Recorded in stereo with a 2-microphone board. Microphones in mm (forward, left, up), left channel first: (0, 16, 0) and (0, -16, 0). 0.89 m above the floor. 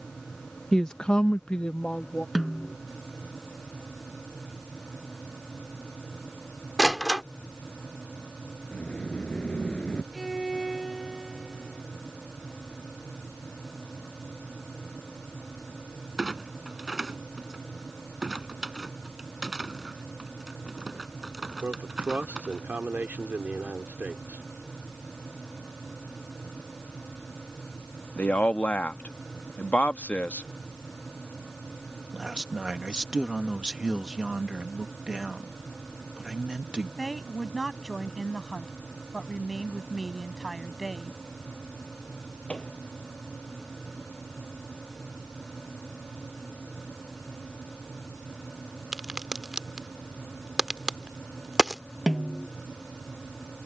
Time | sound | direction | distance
0.7 | a woman speaking | 15° left (ahead or behind) | ?
2.4 | a snare drum | centre (ahead or behind) | ?
6.8 | a door slam | 5° left (ahead or behind) | ?
8.7 | a sliding door | 40° left (ahead or behind) | ?
10.1 | a violin | centre (ahead or behind) | ?
16.2 | a clunk | 20° right (ahead or behind) | ?
21.6 | a man speaking | 65° right (ahead or behind) | ?
28.2 | a man speaking | 55° left (ahead or behind) | ?
32.1 | a man speaking | 30° right (ahead or behind) | ?
37.0 | a woman speaking | centre (ahead or behind) | ?
42.5 | a microwave | 40° left (ahead or behind) | ?
48.9 | a crack | 25° right (ahead or behind) | ?
52.1 | a snare drum | 10° right (ahead or behind) | ?